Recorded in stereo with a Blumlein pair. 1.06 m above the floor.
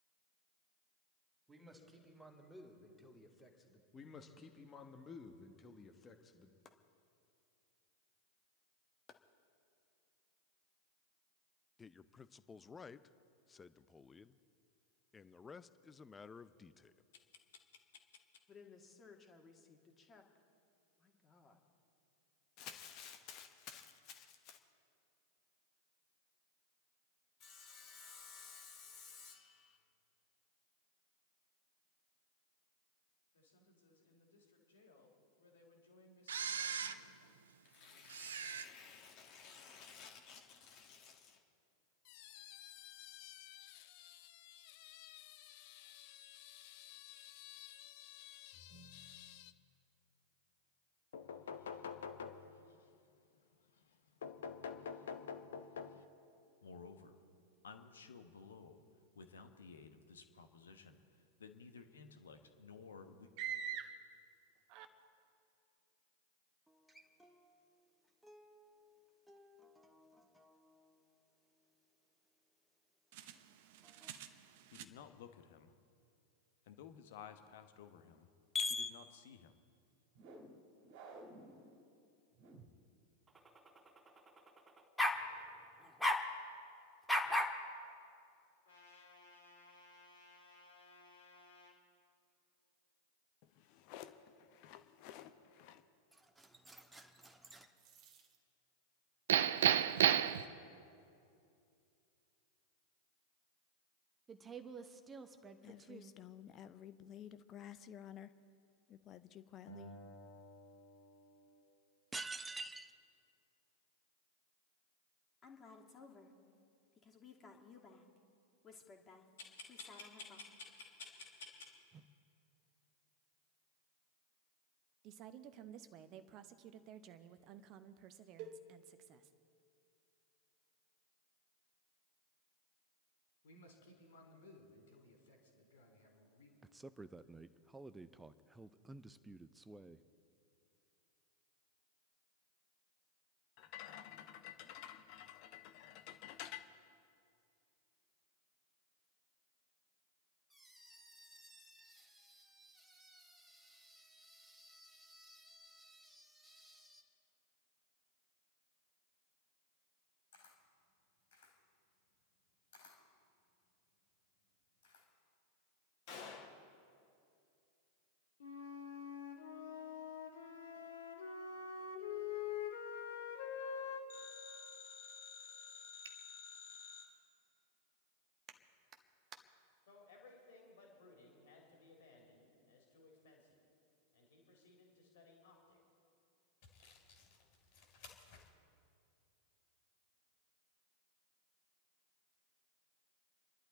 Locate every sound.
1.5 s a man speaking: 10° right, 3 m; by 3.8 s 20° left, 2.5 m
3.9 s a man speaking: 20° left, 1.2 m
6.7 s chopping: 25° left, 1.1 m
11.8 s a man speaking: 15° left, 0.5 m
17.1 s ticking: 60° left, 1.2 m
18.5 s a woman speaking: 20° left, 1.9 m
22.6 s crumpling: 40° left, 1.2 m
27.4 s sawing: 35° left, 1.9 m
33.3 s a woman speaking: 65° left, 3 m
36.3 s a camera shutter: 65° right, 0.6 m
37.6 s tearing paper: 40° left, 1.6 m
42.0 s a squeak: 45° left, 0.6 m
48.5 s a ringtone: 50° left, 3 m
51.1 s knocking: 65° left, 0.8 m
56.6 s a man speaking: 70° left, 1.2 m
63.4 s a scream: 40° right, 1.3 m
66.7 s a guitar: 5° right, 1.2 m
73.1 s a bird: 50° right, 0.8 m
74.7 s a man speaking: 55° left, 1.1 m
78.5 s a chime: 20° left, 0.6 m
80.2 s a whoosh: 45° right, 2 m
83.3 s a gunshot: 15° right, 2.5 m
85.0 s a dog barking: 5° left, 1.3 m
88.7 s a trumpet: 60° left, 3.5 m
93.4 s a drawer: 45° left, 0.7 m
96.1 s cutlery clinking: 5° right, 1.1 m
97.8 s a dropped coin: 40° right, 2.5 m
99.3 s hammering: 60° right, 0.5 m
104.3 s a woman speaking: 20° right, 1.1 m
105.6 s a woman speaking: 30° left, 0.6 m
109.7 s a guitar: 65° left, 4 m
112.1 s dishes clattering: 10° right, 0.6 m
115.4 s a woman speaking: 25° left, 2.5 m
119.4 s ticking: 60° left, 3 m
121.9 s a whoosh: 25° right, 0.6 m
125.0 s a woman speaking: 40° right, 0.9 m
128.4 s a cowbell: 40° right, 1.3 m
133.4 s a man speaking: 60° left, 3.5 m
136.6 s a man speaking: 10° right, 0.5 m
143.6 s a rattle: 45° left, 0.8 m
150.5 s a squeak: straight ahead, 2 m
160.3 s a camera shutter: 60° left, 3.5 m
166.1 s a gunshot: 45° left, 2 m
168.4 s a flute: 60° left, 1.5 m
174.1 s a phone ringing: 65° left, 3.5 m
176.0 s a finger snap: 70° right, 0.6 m
178.5 s a clap: 30° right, 1.1 m
179.9 s a man speaking: 60° left, 3.5 m
186.6 s sawing: 50° left, 3 m